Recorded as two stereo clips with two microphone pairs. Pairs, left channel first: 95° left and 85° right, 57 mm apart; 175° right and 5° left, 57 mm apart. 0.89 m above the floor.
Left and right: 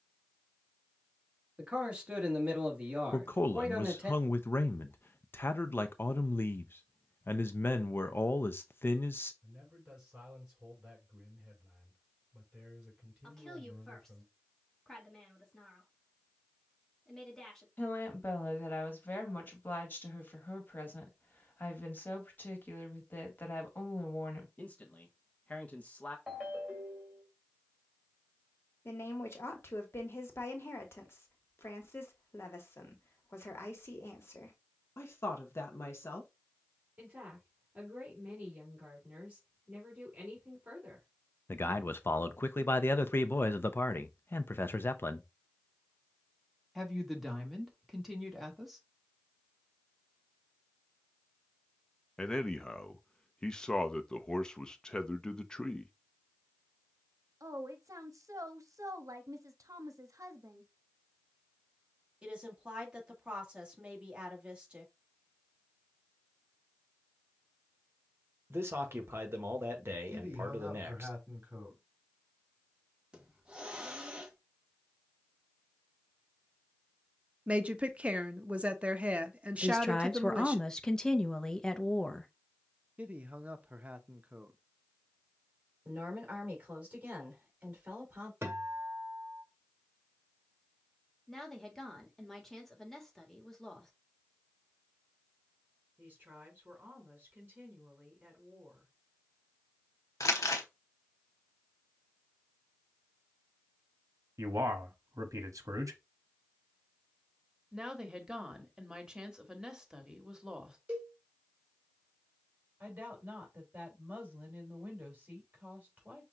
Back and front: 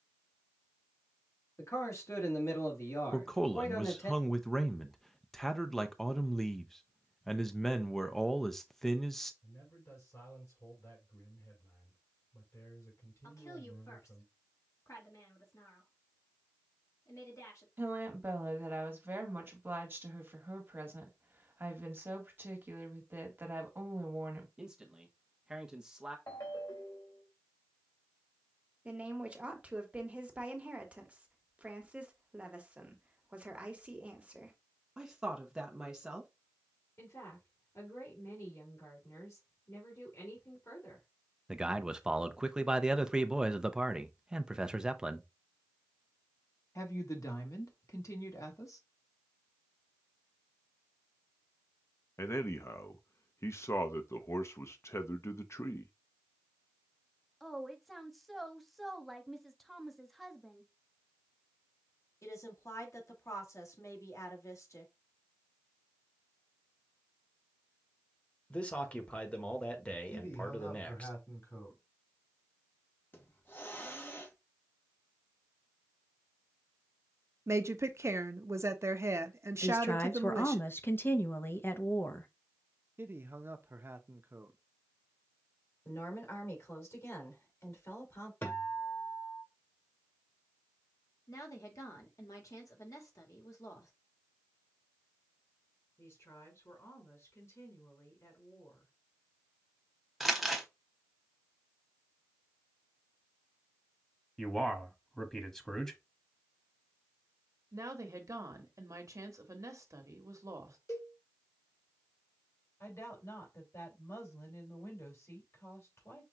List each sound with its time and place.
1.6 s a man speaking: 155° right, 1.6 m
3.1 s a man speaking: 105° left, 0.5 m
9.4 s a man speaking: 165° right, 4 m
13.2 s a woman speaking: 175° left, 2 m
17.8 s a woman speaking: 45° left, 1.5 m
24.6 s a man speaking: 70° left, 1.0 m
26.3 s a ringtone: 170° right, 2.5 m
28.9 s a woman speaking: 70° left, 1.3 m
35.0 s a woman speaking: 80° left, 1.0 m
37.0 s a woman speaking: 155° right, 2.5 m
41.5 s a man speaking: 75° left, 0.5 m
46.8 s a woman speaking: 175° right, 1.5 m
52.2 s a man speaking: 170° left, 0.7 m
57.4 s a woman speaking: 85° right, 0.9 m
62.2 s a woman speaking: 155° right, 1.6 m
68.5 s a man speaking: 115° right, 1.2 m
70.1 s a man speaking: 140° right, 2.5 m
73.1 s a hiss: 150° right, 1.0 m
77.5 s a woman speaking: 20° right, 0.6 m
79.6 s a woman speaking: 170° left, 0.6 m
83.0 s a man speaking: 30° right, 0.7 m
85.8 s a woman speaking: 155° right, 3 m
88.4 s a guitar: 135° right, 1.5 m
91.3 s a woman speaking: straight behind, 1.5 m
96.0 s a woman speaking: 145° right, 3.5 m
100.2 s crumpling: 90° left, 1.1 m
104.4 s a man speaking: 95° right, 1.0 m
107.7 s a woman speaking: 10° right, 1.2 m
110.9 s a cowbell: 150° right, 2 m
112.8 s a woman speaking: 150° right, 2.5 m